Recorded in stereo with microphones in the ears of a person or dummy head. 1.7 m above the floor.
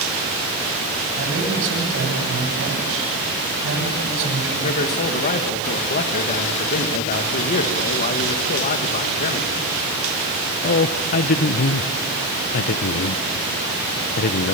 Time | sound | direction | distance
1.2 | a man speaking | 80° right | 9 m
4.6 | a man speaking | 45° left (ahead or behind) | 1.8 m
10.6 | a man speaking | 40° left (ahead or behind) | 0.8 m